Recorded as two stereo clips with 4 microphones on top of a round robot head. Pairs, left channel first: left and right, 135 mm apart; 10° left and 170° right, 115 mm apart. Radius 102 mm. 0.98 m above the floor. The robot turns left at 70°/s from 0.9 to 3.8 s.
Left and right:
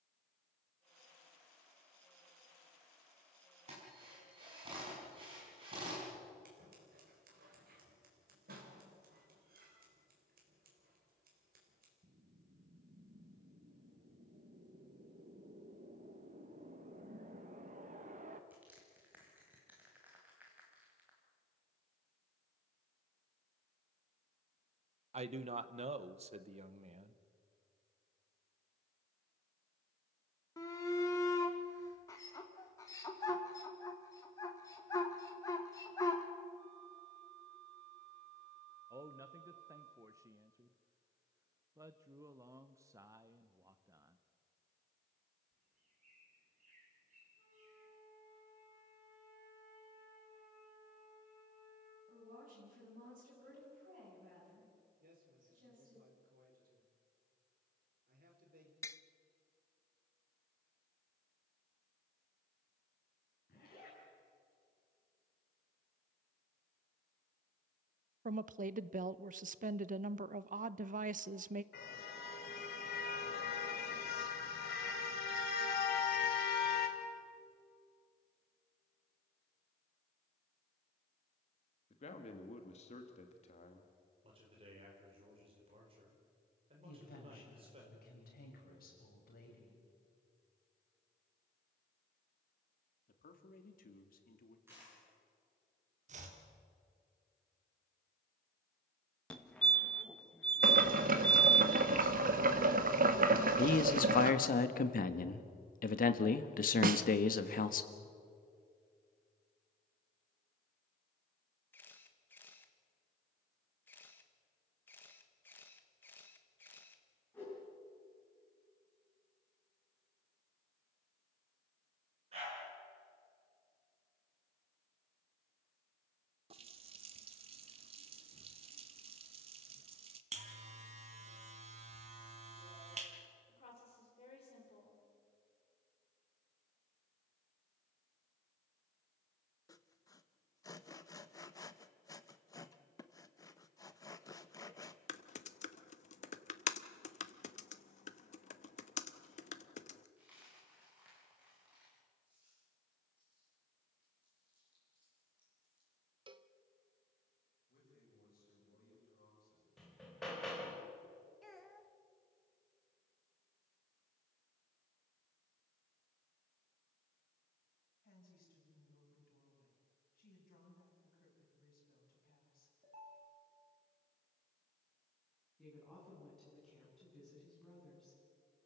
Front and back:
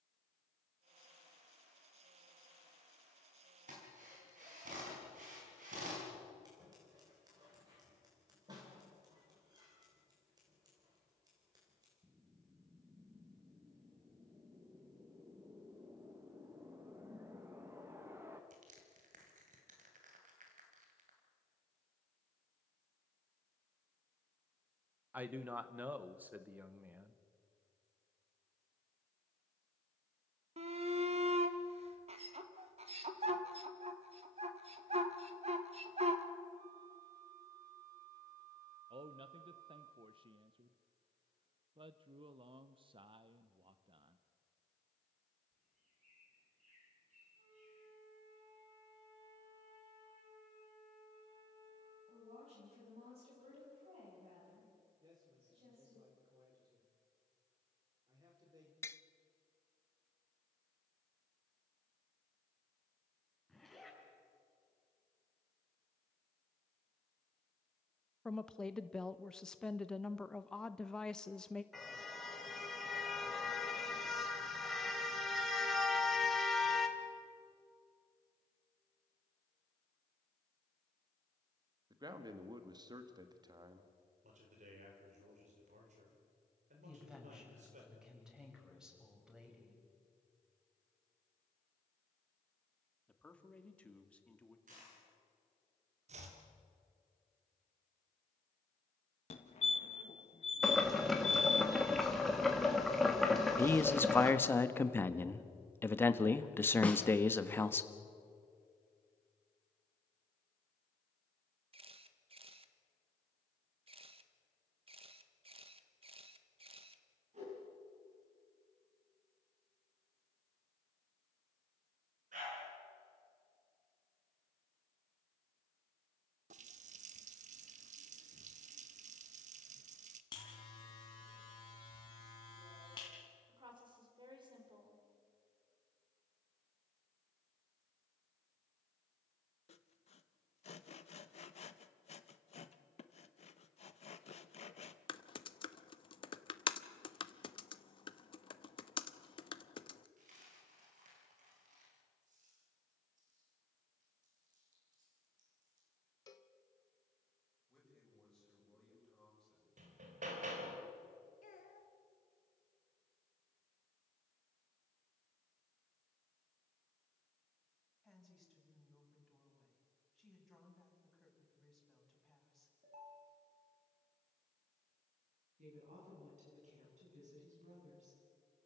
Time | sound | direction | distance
3.7 | a drill | 140° right | 5.5 m
6.5 | scissors | 105° right | 4 m
12.0 | a whoosh | 105° right | 1.5 m
18.5 | crushing | 170° right | 2.5 m
25.1 | a man speaking | 100° right | 0.9 m
30.6 | a shout | 160° left | 2 m
36.5 | a flute | 170° left | 7.5 m
38.9 | a man speaking | 150° right | 0.6 m
45.5 | a bird | 135° right | 6 m
47.4 | a flute | 160° left | 7.5 m
52.1 | a woman speaking | 125° right | 9 m
55.0 | a man speaking | 110° right | 4 m
58.8 | tapping | 45° left | 0.6 m
63.5 | a zipper | 95° left | 10 m
68.2 | a woman speaking | 75° right | 0.7 m
71.7 | a car horn | 95° left | 2.5 m
81.9 | a man speaking | 135° left | 1.5 m
84.2 | a man speaking | 145° right | 4.5 m
86.8 | a woman speaking | 105° left | 6.5 m
93.1 | a man speaking | 90° left | 2.5 m
94.7 | a dropped coin | 165° right | 7 m
96.1 | chopping | 135° right | 2 m
99.3 | a fire alarm | 5° left | 2.5 m
100.6 | boiling | 80° right | 1.5 m
103.6 | a man speaking | 80° left | 1.4 m
106.8 | a snare drum | 75° right | 0.8 m
111.7 | a camera shutter | 165° left | 1.3 m
117.3 | a whoosh | 170° left | 10 m
122.3 | a dog barking | 145° right | 6.5 m
126.5 | a running tap | 145° right | 0.6 m
130.3 | a buzzer | 55° right | 2 m
133.5 | a woman speaking | 140° left | 5 m
139.7 | sawing | 25° left | 1.0 m
145.1 | typing on a keyboard | 55° left | 0.9 m
150.2 | a dropped coin | 175° right | 4.5 m
156.3 | a cowbell | 45° right | 1.0 m
157.7 | a man speaking | 95° left | 6.5 m
159.8 | hammering | straight behind | 3 m
161.4 | a child speaking | straight ahead | 1.6 m
168.0 | a woman speaking | 95° left | 6.5 m
172.8 | a ringtone | 140° right | 3.5 m
175.6 | a woman speaking | 175° left | 9 m